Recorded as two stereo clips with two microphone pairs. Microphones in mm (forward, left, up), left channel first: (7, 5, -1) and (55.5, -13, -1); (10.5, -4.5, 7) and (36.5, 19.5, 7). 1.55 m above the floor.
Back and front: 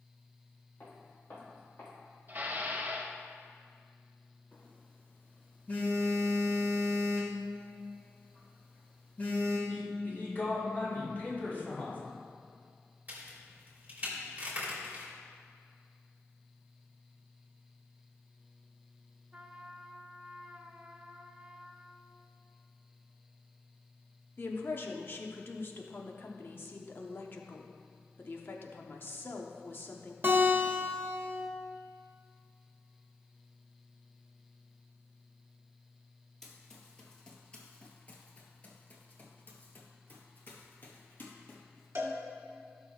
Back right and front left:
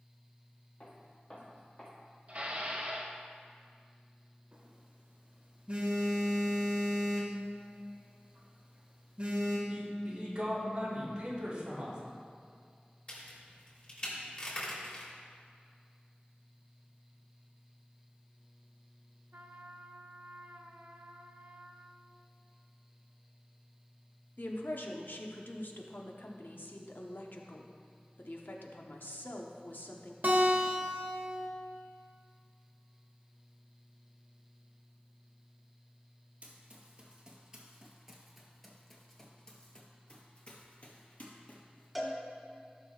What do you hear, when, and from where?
0.8 s footsteps: 170° right, 3 m; by 1.9 s 170° left, 3 m
2.3 s dishes clattering: 10° left, 1.1 m
4.5 s a phone buzzing: 100° left, 1.7 m
9.7 s a man speaking: 105° left, 2.5 m
13.1 s a crack: 80° right, 3.5 m
19.3 s a trumpet: 45° left, 0.6 m
24.4 s a woman speaking: 155° right, 0.9 m
30.2 s a guitar: 20° left, 1.2 m
36.4 s running footsteps: 80° left, 2.5 m; by 41.9 s 160° right, 2.5 m
42.0 s a cowbell: 50° right, 1.9 m